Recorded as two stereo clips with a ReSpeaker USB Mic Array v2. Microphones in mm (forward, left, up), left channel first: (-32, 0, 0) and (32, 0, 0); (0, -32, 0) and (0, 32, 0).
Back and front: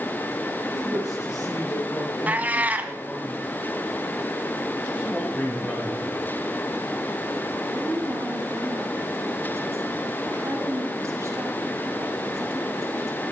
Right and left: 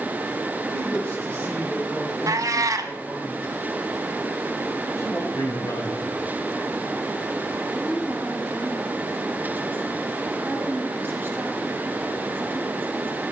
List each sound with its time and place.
0.7 s a man speaking: 160° right, 9.5 m
2.3 s a cat meowing: 65° left, 0.9 m
5.0 s a man speaking: 120° right, 8.5 m
7.7 s a woman speaking: 35° left, 3 m